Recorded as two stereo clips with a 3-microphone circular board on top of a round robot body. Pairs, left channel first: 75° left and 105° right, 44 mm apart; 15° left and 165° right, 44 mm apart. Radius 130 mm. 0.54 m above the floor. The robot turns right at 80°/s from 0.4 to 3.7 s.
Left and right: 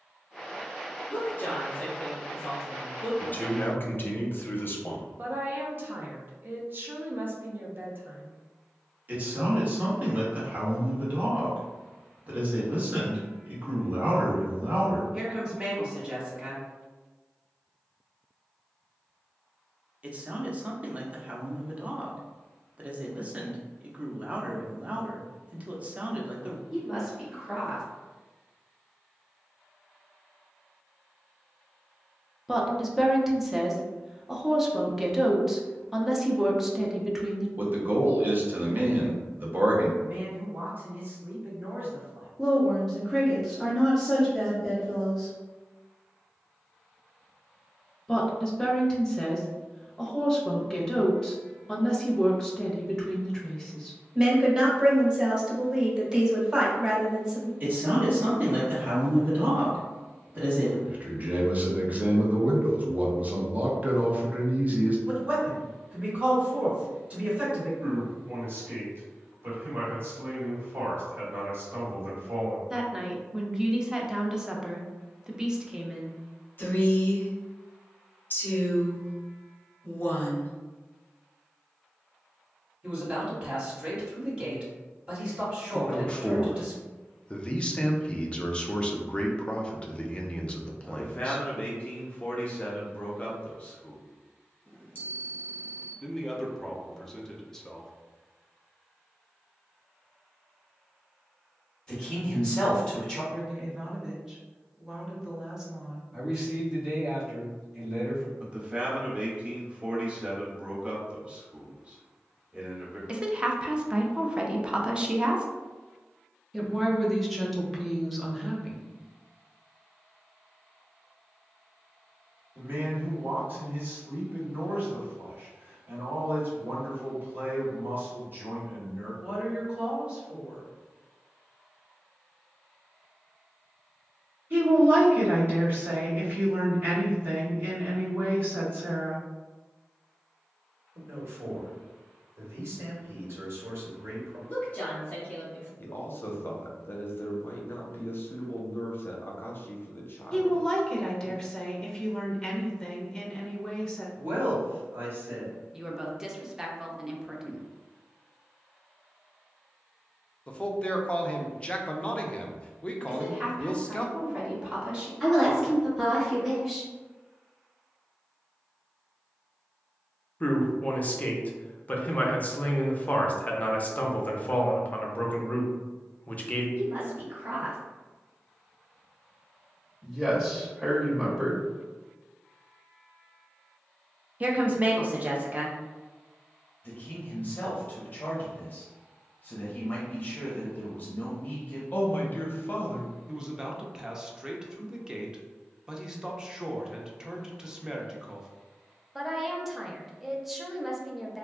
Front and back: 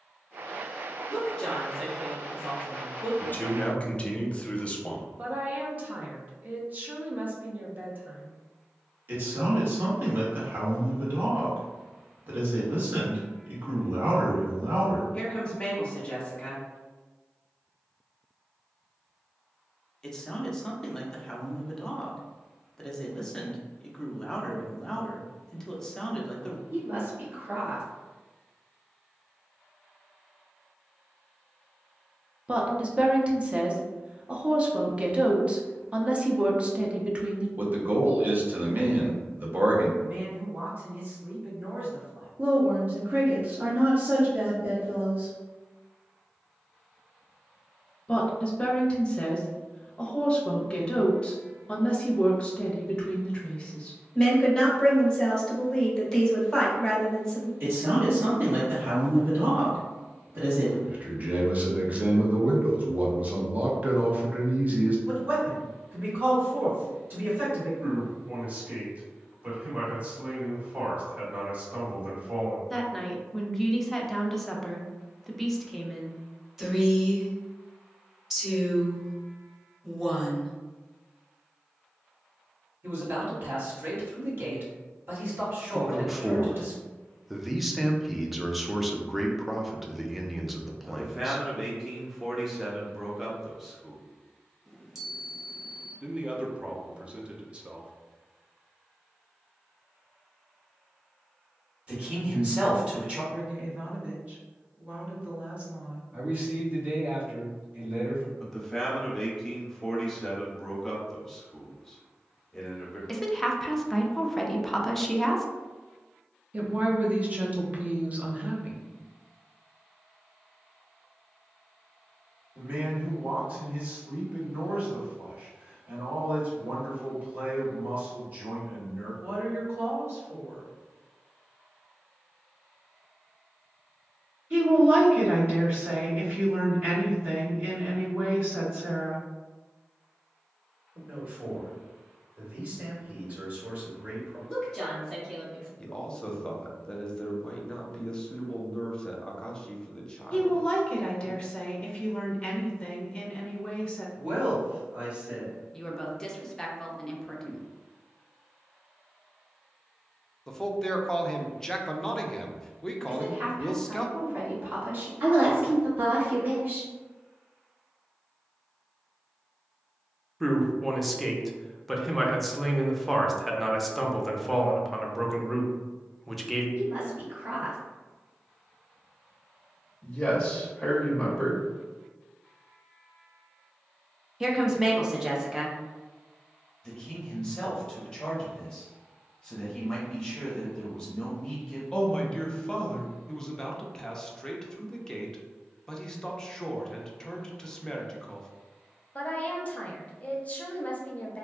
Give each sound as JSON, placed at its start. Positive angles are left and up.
{"t": 1.1, "sound": "a woman speaking", "azimuth_deg": 55, "distance_m": 1.3}
{"t": 3.2, "sound": "a man speaking", "azimuth_deg": 30, "distance_m": 0.8}
{"t": 5.2, "sound": "a woman speaking", "azimuth_deg": -125, "distance_m": 0.9}
{"t": 9.1, "sound": "a man speaking", "azimuth_deg": -150, "distance_m": 1.5}
{"t": 15.1, "sound": "a woman speaking", "azimuth_deg": -40, "distance_m": 0.9}
{"t": 20.0, "sound": "a man speaking", "azimuth_deg": -55, "distance_m": 0.8}
{"t": 26.7, "sound": "a woman speaking", "azimuth_deg": 170, "distance_m": 1.5}
{"t": 32.5, "sound": "a woman speaking", "azimuth_deg": 175, "distance_m": 0.8}
{"t": 37.6, "sound": "a man speaking", "azimuth_deg": -135, "distance_m": 0.9}
{"t": 40.0, "sound": "a man speaking", "azimuth_deg": -140, "distance_m": 1.8}
{"t": 42.4, "sound": "a woman speaking", "azimuth_deg": 165, "distance_m": 0.9}
{"t": 48.1, "sound": "a woman speaking", "azimuth_deg": 15, "distance_m": 0.9}
{"t": 54.1, "sound": "a woman speaking", "azimuth_deg": -45, "distance_m": 1.3}
{"t": 57.6, "sound": "a man speaking", "azimuth_deg": -155, "distance_m": 1.3}
{"t": 60.9, "sound": "a man speaking", "azimuth_deg": -135, "distance_m": 1.0}
{"t": 65.1, "sound": "a man speaking", "azimuth_deg": -160, "distance_m": 1.9}
{"t": 67.8, "sound": "a man speaking", "azimuth_deg": -115, "distance_m": 1.7}
{"t": 72.7, "sound": "a woman speaking", "azimuth_deg": -60, "distance_m": 0.8}
{"t": 76.6, "sound": "a woman speaking", "azimuth_deg": 115, "distance_m": 1.2}
{"t": 82.8, "sound": "a man speaking", "azimuth_deg": -170, "distance_m": 1.9}
{"t": 85.7, "sound": "a man speaking", "azimuth_deg": 115, "distance_m": 0.6}
{"t": 90.9, "sound": "a man speaking", "azimuth_deg": 115, "distance_m": 0.7}
{"t": 94.7, "sound": "a chime", "azimuth_deg": 115, "distance_m": 1.4}
{"t": 96.0, "sound": "a man speaking", "azimuth_deg": 150, "distance_m": 0.8}
{"t": 101.9, "sound": "a man speaking", "azimuth_deg": 140, "distance_m": 1.9}
{"t": 103.3, "sound": "a woman speaking", "azimuth_deg": -170, "distance_m": 1.4}
{"t": 106.1, "sound": "a man speaking", "azimuth_deg": 180, "distance_m": 1.4}
{"t": 108.4, "sound": "a man speaking", "azimuth_deg": -60, "distance_m": 1.1}
{"t": 113.1, "sound": "a woman speaking", "azimuth_deg": -60, "distance_m": 0.6}
{"t": 116.5, "sound": "a woman speaking", "azimuth_deg": 165, "distance_m": 0.8}
{"t": 122.5, "sound": "a man speaking", "azimuth_deg": -135, "distance_m": 1.7}
{"t": 129.2, "sound": "a woman speaking", "azimuth_deg": -175, "distance_m": 1.7}
{"t": 134.5, "sound": "a woman speaking", "azimuth_deg": -130, "distance_m": 1.6}
{"t": 140.9, "sound": "a man speaking", "azimuth_deg": -115, "distance_m": 1.5}
{"t": 144.5, "sound": "a woman speaking", "azimuth_deg": 115, "distance_m": 1.4}
{"t": 145.8, "sound": "a man speaking", "azimuth_deg": 80, "distance_m": 0.8}
{"t": 150.3, "sound": "a woman speaking", "azimuth_deg": 20, "distance_m": 0.8}
{"t": 154.2, "sound": "a woman speaking", "azimuth_deg": -110, "distance_m": 1.6}
{"t": 155.7, "sound": "a woman speaking", "azimuth_deg": -40, "distance_m": 0.8}
{"t": 160.5, "sound": "a man speaking", "azimuth_deg": 75, "distance_m": 0.6}
{"t": 163.1, "sound": "a woman speaking", "azimuth_deg": -160, "distance_m": 1.5}
{"t": 165.2, "sound": "a woman speaking", "azimuth_deg": 165, "distance_m": 1.5}
{"t": 170.4, "sound": "a man speaking", "azimuth_deg": 105, "distance_m": 0.7}
{"t": 176.8, "sound": "a woman speaking", "azimuth_deg": -140, "distance_m": 1.7}
{"t": 180.0, "sound": "a man speaking", "azimuth_deg": -25, "distance_m": 1.1}
{"t": 184.4, "sound": "a woman speaking", "azimuth_deg": -95, "distance_m": 0.6}
{"t": 186.8, "sound": "a man speaking", "azimuth_deg": 85, "distance_m": 0.9}
{"t": 191.9, "sound": "a man speaking", "azimuth_deg": 80, "distance_m": 0.9}
{"t": 193.3, "sound": "a man speaking", "azimuth_deg": -45, "distance_m": 0.8}
{"t": 199.2, "sound": "a woman speaking", "azimuth_deg": -20, "distance_m": 0.8}